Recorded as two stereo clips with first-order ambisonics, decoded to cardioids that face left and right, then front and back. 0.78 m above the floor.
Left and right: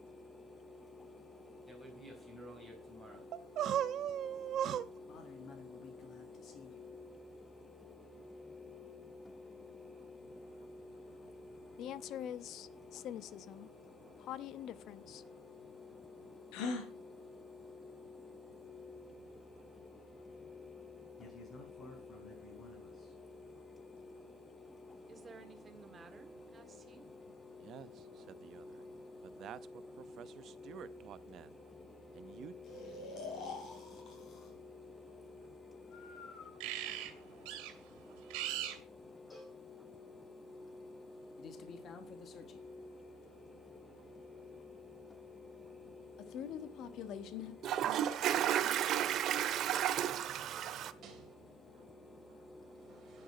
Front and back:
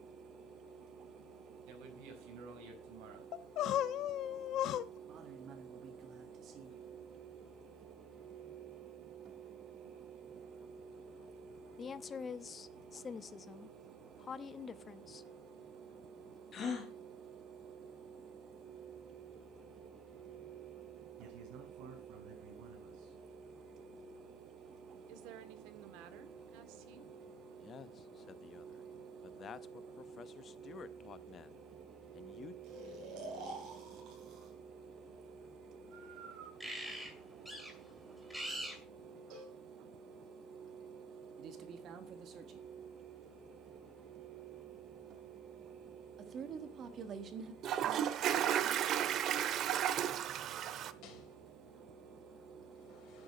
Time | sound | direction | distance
1.7 | a man speaking | 175° left | 5 m
3.3 | crying | 40° right | 0.7 m
5.1 | a man speaking | 135° left | 1.8 m
11.8 | a woman speaking | 65° left | 0.6 m
16.5 | a gasp | 65° left | 2.5 m
21.2 | a man speaking | 155° left | 5 m
25.1 | a woman speaking | 165° right | 1.7 m
27.6 | a man speaking | 55° right | 0.6 m
32.6 | snoring | 145° left | 5.5 m
36.6 | a bird | 90° right | 2.5 m
39.3 | a cowbell | 165° left | 5.5 m
41.4 | a man speaking | 140° left | 1.4 m
46.2 | a woman speaking | 125° left | 1.4 m
47.6 | a toilet flushing | 135° right | 0.7 m
51.0 | a rattle | 35° right | 3 m